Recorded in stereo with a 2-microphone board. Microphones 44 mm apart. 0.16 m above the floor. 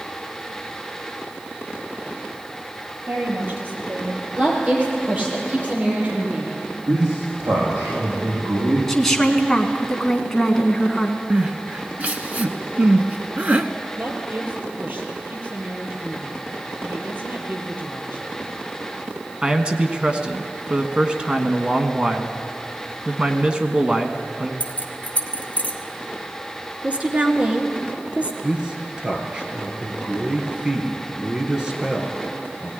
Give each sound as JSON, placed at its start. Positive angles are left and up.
{"t": 3.1, "sound": "a woman speaking", "side_deg": -55, "distance_m": 5.0}
{"t": 4.4, "sound": "a woman speaking", "side_deg": -25, "distance_m": 6.0}
{"t": 6.8, "sound": "a man speaking", "side_deg": -80, "distance_m": 5.0}
{"t": 8.9, "sound": "a woman speaking", "side_deg": 5, "distance_m": 1.7}
{"t": 11.3, "sound": "crying", "side_deg": -40, "distance_m": 1.1}
{"t": 14.0, "sound": "a woman speaking", "side_deg": -45, "distance_m": 4.0}
{"t": 19.4, "sound": "a man speaking", "side_deg": -25, "distance_m": 1.4}
{"t": 24.6, "sound": "keys jangling", "side_deg": 35, "distance_m": 1.2}
{"t": 26.8, "sound": "a woman speaking", "side_deg": -30, "distance_m": 1.8}
{"t": 28.4, "sound": "a man speaking", "side_deg": -20, "distance_m": 3.0}